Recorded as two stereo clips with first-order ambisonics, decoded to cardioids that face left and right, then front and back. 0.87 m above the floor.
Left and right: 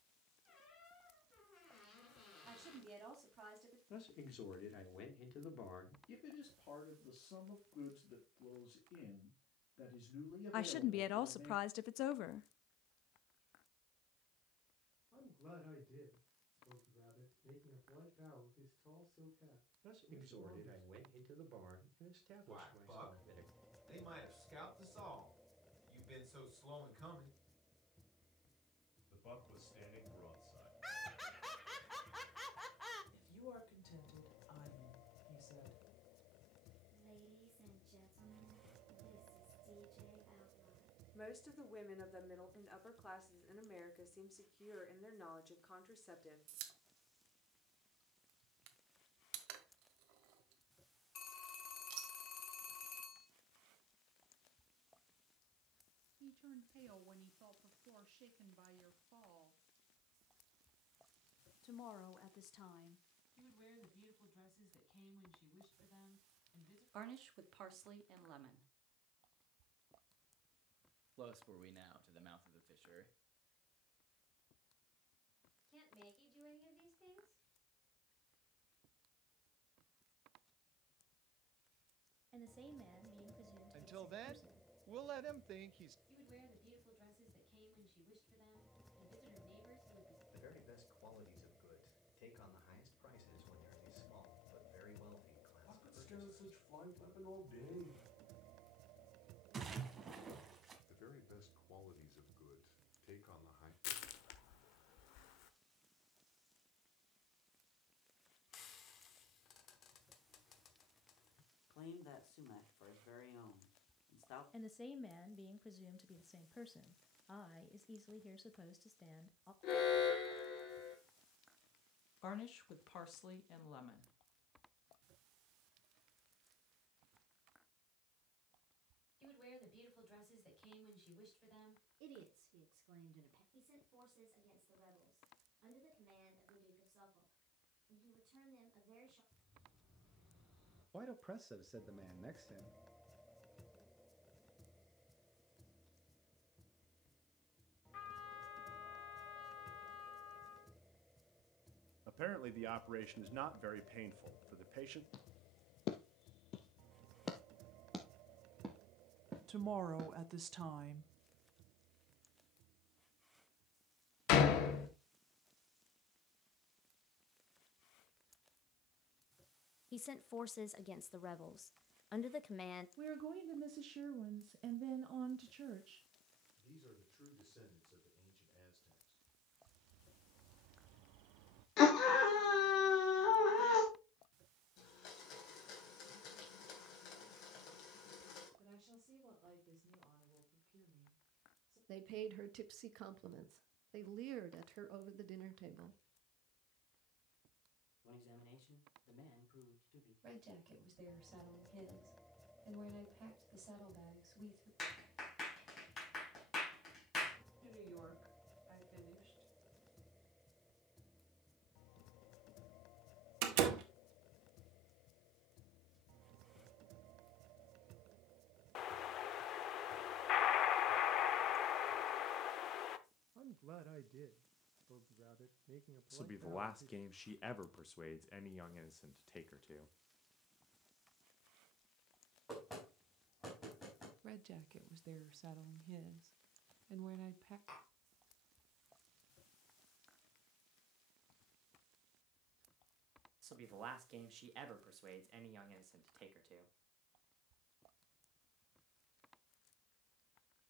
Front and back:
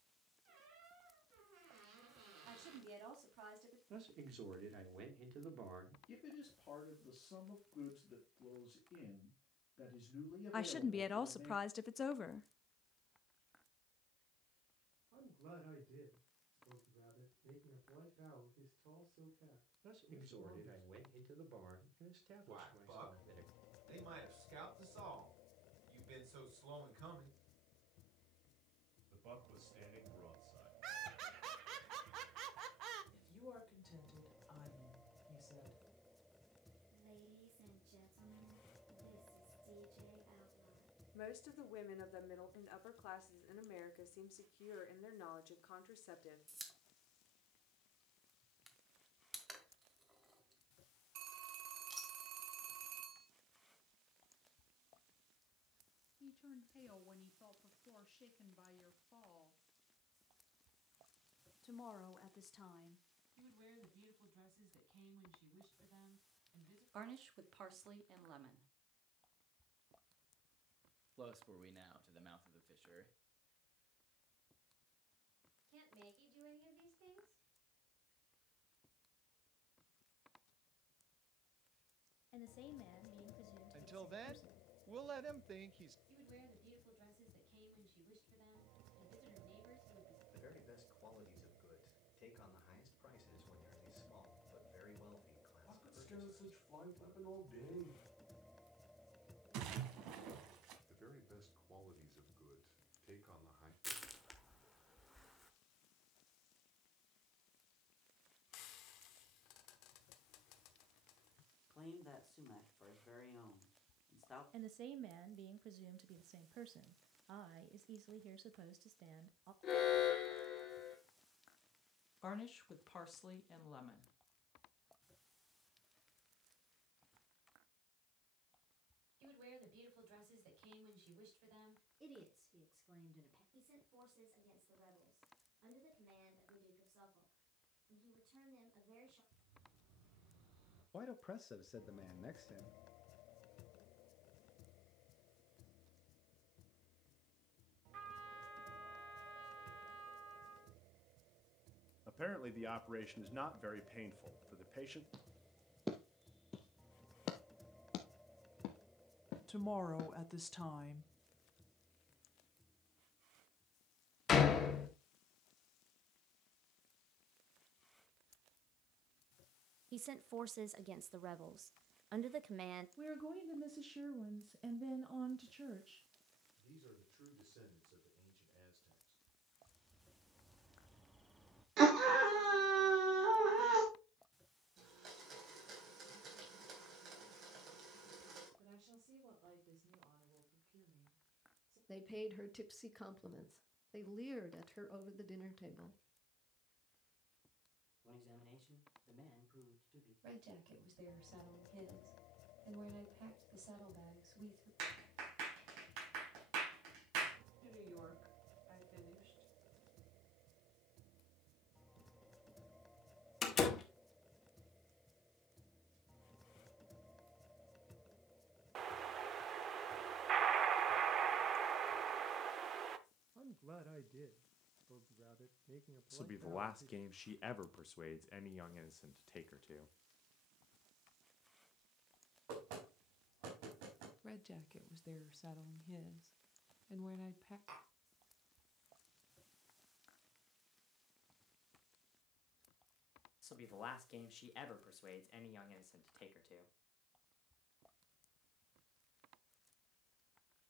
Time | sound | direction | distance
0.5 | a squeak | 150° left | 3.5 m
2.5 | a woman speaking | 155° right | 5.5 m
3.9 | a man speaking | 135° left | 2.5 m
6.1 | a man speaking | 55° left | 2.5 m
10.5 | a woman speaking | 70° left | 0.7 m
15.1 | a man speaking | 165° left | 3 m
19.8 | a man speaking | 135° right | 2.5 m
22.5 | a man speaking | 170° right | 6 m
29.1 | a man speaking | 145° left | 5 m
30.8 | laughter | 175° left | 1.2 m
33.1 | a woman speaking | 80° left | 3.5 m
36.9 | a woman speaking | 165° right | 2.5 m
41.1 | a woman speaking | 10° left | 2.0 m
46.5 | a pop | 100° right | 1.3 m
51.1 | a phone ringing | 140° left | 1.6 m
56.2 | a woman speaking | 70° right | 1.9 m
61.6 | a woman speaking | 60° left | 1.1 m
63.4 | a woman speaking | 155° left | 6 m
66.9 | a woman speaking | 130° right | 1.4 m
71.2 | a man speaking | 120° right | 1.2 m
75.7 | a woman speaking | 170° left | 4.5 m
82.3 | a woman speaking | 25° right | 1.4 m
83.7 | a woman speaking | 125° right | 0.6 m
86.1 | a woman speaking | 175° left | 6 m
90.3 | a man speaking | 60° left | 3.5 m
95.7 | a man speaking | 75° left | 4.5 m
99.5 | a splash | 155° right | 1.4 m
100.9 | a man speaking | 105° left | 2 m
103.8 | crushing | 90° left | 1.2 m
108.5 | frying | 35° left | 1.2 m
111.7 | a man speaking | 75° left | 2.5 m
114.5 | a woman speaking | 170° left | 1.0 m
119.6 | an alarm | 55° left | 3.5 m
122.2 | a woman speaking | 65° left | 1.5 m
129.2 | a woman speaking | 175° left | 6 m
132.0 | a woman speaking | 105° right | 1.7 m
133.5 | a woman speaking | 135° right | 4 m
139.3 | a bird | 170° left | 4.5 m
140.9 | a man speaking | 25° right | 0.7 m
147.9 | a trumpet | 135° left | 5 m
152.1 | a man speaking | 95° right | 0.9 m
155.1 | footsteps | 115° left | 1.7 m
159.5 | a woman speaking | 85° right | 0.8 m
164.3 | a door slam | 65° left | 1.4 m
169.9 | a woman speaking | 150° left | 0.6 m
173.0 | a woman speaking | 110° right | 1.0 m
176.6 | a man speaking | 175° left | 4.5 m
179.7 | a bird | 100° right | 0.9 m
181.8 | a scream | 130° left | 1.8 m
184.8 | a blender | 130° left | 3.5 m
188.6 | a woman speaking | 145° right | 3 m
191.9 | a woman speaking | 95° right | 1.1 m
198.0 | a man speaking | 100° left | 3.5 m
200.2 | a woman speaking | 145° right | 5 m
204.8 | a clap | 160° left | 5 m
207.6 | a woman speaking | 165° right | 5 m
213.4 | a door slam | 65° right | 1.8 m
218.8 | an explosion | 130° left | 0.7 m
223.3 | a man speaking | 115° right | 0.6 m
226.1 | a man speaking | 30° left | 0.6 m
232.5 | knocking | 175° left | 4 m
234.2 | a woman speaking | 85° right | 0.8 m
237.7 | tapping | 150° left | 4.5 m
243.4 | a man speaking | 50° right | 1.7 m